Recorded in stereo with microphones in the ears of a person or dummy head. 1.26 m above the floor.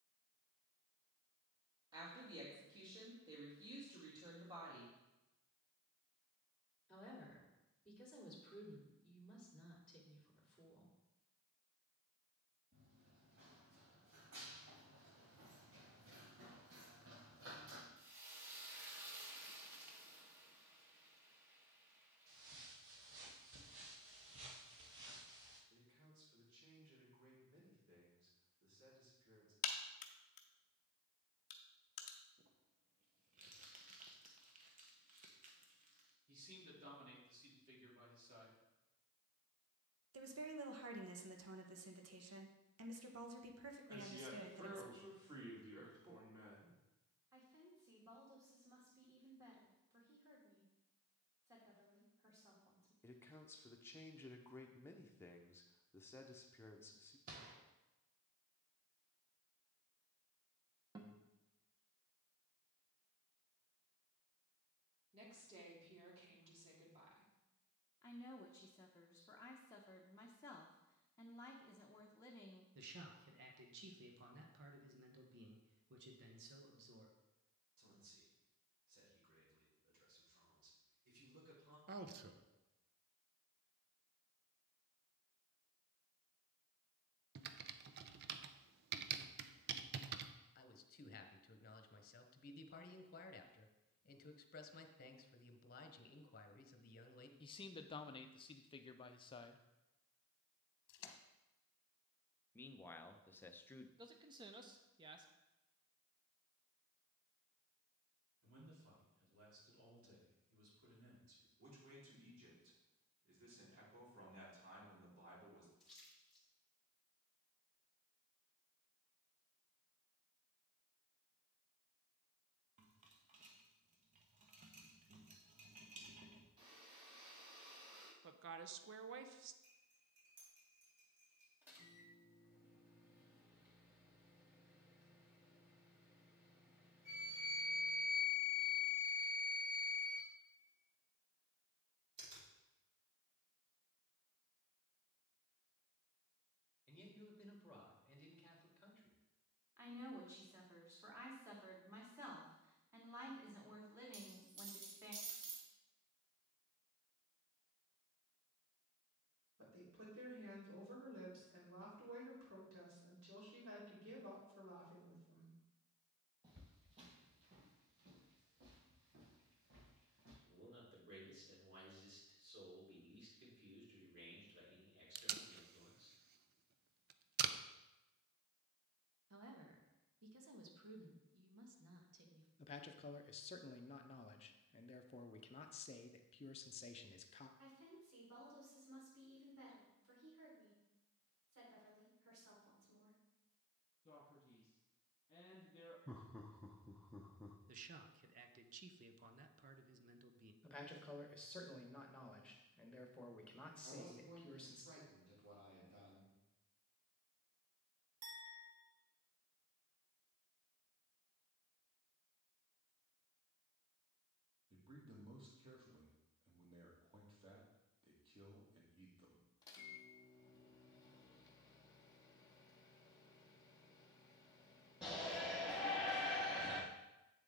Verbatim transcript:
After the execution, they refused to return the body. There was very little heartiness in the tone of this invitation, and Mister Balderby perfectly As yet the understood that it was pharaohs were free of the earthborn man. I fancy Baldos's must be even better, for he heard me, said Beverly, herself once more. It accounts for the change in a great many things, the sad disappearance... Next day, Pierre came to say goodbye. I know what she suffers, for I suffered myself, and life isn't worth living. The shock had acted chiefly upon that part of his mental being which had been so absorbed. Excellency, said he gravely, addressing Franz, if you look upon... Alter. I was too happy to acknowledge myself to be the party inquired after, and to express my thanks for the obliging inquiries of the young lady. He seemed to dominate the seated figure by his side. Meanwhile, the Sestrud... Does it concern us? He asked. And when the fun had lasted all day, it was put an end to. Which way to Egypt? Is this an echo from that time when the Bible was... But got a square wife? And yet you have been abroad and in Catholic country. I know what she suffers, for I suffered myself, and life isn't worth living when despair... But they put their hands over her lips and laughed away her protests until she had to give up for laughing with them. Will not the greatest and wisest soul be least confused or deranged by any external influence? However, because I was prudent, you must not take me... The patch of color is certainly not knowledge, and therefore we cannot say that pure sensation is co- I fancy Baldos's must be even better, for he heard me, said Beverly, herself once more. Socrates. And there... The shock had acted chiefly upon that part of his mental being. The patch of color is certainly not knowledge, and therefore we cannot say that pure sensation... frightened at what I had done. They breed them most carefully, and when they are quite fat, they kill and eat them.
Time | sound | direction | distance
1.9 | a woman speaking | 20° right (ahead or behind) | 2.5 m
6.9 | a woman speaking | 5° left (ahead or behind) | 3.5 m
12.7 | running footsteps | 50° right (ahead or behind) | 4 m
18.0 | frying | 15° right (ahead or behind) | 1.1 m
22.3 | footsteps | 55° right (ahead or behind) | 3 m
25.7 | a man speaking | 65° right (ahead or behind) | 4 m
29.6 | a crack | 40° left (ahead or behind) | 0.6 m
32.4 | crumpling | 35° right (ahead or behind) | 1.1 m
36.3 | a man speaking | 50° right (ahead or behind) | 3 m
40.1 | a woman speaking | 80° right | 1.3 m
43.9 | a woman speaking | 20° right (ahead or behind) | 2.5 m
47.3 | a woman speaking | 15° right (ahead or behind) | 2.5 m
53.0 | a man speaking | 15° left (ahead or behind) | 0.8 m
57.3 | a gunshot | 50° right (ahead or behind) | 1.5 m
61.0 | a guitar | 20° right (ahead or behind) | 1.0 m
65.1 | a woman speaking | 40° right (ahead or behind) | 3 m
68.0 | a woman speaking | 20° left (ahead or behind) | 0.7 m
72.8 | a man speaking | 65° right (ahead or behind) | 1.1 m
77.8 | a man speaking | 85° right | 5 m
81.9 | a man speaking | 55° right (ahead or behind) | 0.9 m
87.3 | typing on a keyboard | 55° right (ahead or behind) | 0.6 m
90.5 | a man speaking | 50° left (ahead or behind) | 1.0 m
97.4 | a man speaking | 25° left (ahead or behind) | 0.5 m
100.9 | a splash | 65° left (ahead or behind) | 1.0 m
102.5 | a man speaking | 10° left (ahead or behind) | 0.6 m
104.0 | a man speaking | 20° right (ahead or behind) | 0.7 m
108.4 | a man speaking | 80° right | 4 m
111.6 | a man speaking | 75° right (ahead or behind) | 4.5 m
115.8 | a splash | centre (ahead or behind) | 3 m
122.8 | a rattle | 35° right (ahead or behind) | 1.0 m
126.6 | breathing | 30° right (ahead or behind) | 1.8 m
128.2 | a woman speaking | 70° right (ahead or behind) | 0.6 m
129.6 | cutlery clinking | 65° right (ahead or behind) | 4.5 m
131.6 | a microwave | 10° right (ahead or behind) | 2.5 m
137.1 | a flute | 65° right (ahead or behind) | 2.5 m
142.2 | a finger snap | 40° right (ahead or behind) | 5 m
146.9 | a man speaking | 5° left (ahead or behind) | 3 m
149.8 | a woman speaking | 10° right (ahead or behind) | 2 m
154.1 | a dropped coin | 70° right (ahead or behind) | 2.5 m
159.6 | a woman speaking | 65° right (ahead or behind) | 4 m
166.4 | footsteps | 25° right (ahead or behind) | 2 m
170.5 | a man speaking | 55° right (ahead or behind) | 3.5 m
175.2 | tape being pulled | 50° right (ahead or behind) | 0.5 m
179.3 | a woman speaking | 85° right | 1.5 m
182.6 | a man speaking | 35° left (ahead or behind) | 0.6 m
187.6 | a woman speaking | 90° right | 4.5 m
194.1 | a man speaking | 35° left (ahead or behind) | 1.7 m
196.1 | laughter | 10° left (ahead or behind) | 0.7 m
197.7 | a man speaking | 40° right (ahead or behind) | 0.8 m
200.6 | a man speaking | 10° left (ahead or behind) | 1.3 m
203.8 | a man speaking | 70° right (ahead or behind) | 3.5 m
208.2 | a clink | 85° right | 2 m
214.7 | a man speaking | 25° right (ahead or behind) | 2.0 m
219.6 | a microwave | 20° left (ahead or behind) | 1.4 m
225.0 | a shout | 5° right (ahead or behind) | 2 m